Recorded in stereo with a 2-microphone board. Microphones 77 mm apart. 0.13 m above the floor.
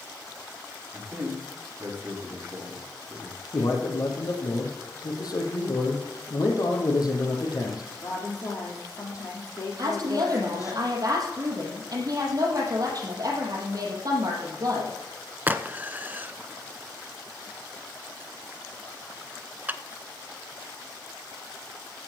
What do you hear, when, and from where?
0.9 s a man speaking: 35° right (ahead or behind), 7 m
3.5 s a man speaking: 55° left (ahead or behind), 3.5 m
8.0 s a woman speaking: 45° left (ahead or behind), 4.5 m
9.8 s a woman speaking: 50° right (ahead or behind), 4.5 m
15.5 s a crack: 25° right (ahead or behind), 0.7 m